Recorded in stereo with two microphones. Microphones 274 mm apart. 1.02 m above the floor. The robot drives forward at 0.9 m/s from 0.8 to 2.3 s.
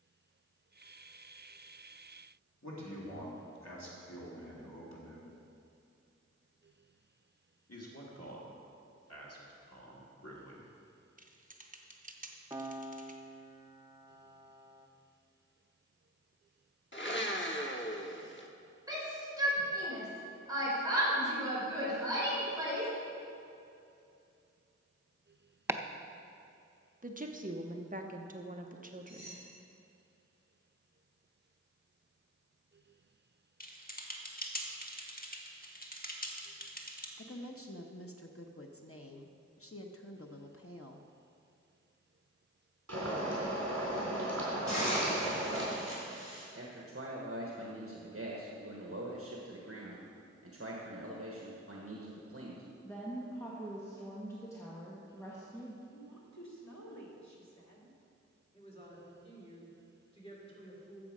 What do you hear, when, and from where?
2.6 s a man speaking: 80° left, 3 m
7.7 s a man speaking: 60° left (ahead or behind), 2 m
11.2 s typing on a keyboard: 30° right (ahead or behind), 0.8 m
12.5 s a piano: 15° right (ahead or behind), 0.5 m
16.9 s a blender: 45° left (ahead or behind), 1.0 m
18.9 s a shout: 15° right (ahead or behind), 4 m
25.7 s chopping: 10° right (ahead or behind), 0.5 m
27.0 s a woman speaking: 30° right (ahead or behind), 0.9 m
29.1 s cutlery clinking: 65° left (ahead or behind), 2.5 m
33.6 s typing on a keyboard: 35° left (ahead or behind), 1.1 m
37.2 s a woman speaking: 55° left (ahead or behind), 0.7 m
42.9 s boiling: 65° right (ahead or behind), 3.5 m
44.7 s a hiss: 70° left (ahead or behind), 3.5 m
46.5 s a man speaking: 55° right (ahead or behind), 1.3 m
52.8 s a woman speaking: 10° left (ahead or behind), 1.4 m
55.9 s a woman speaking: 85° left, 2.5 m
58.5 s a woman speaking: 20° left (ahead or behind), 2.5 m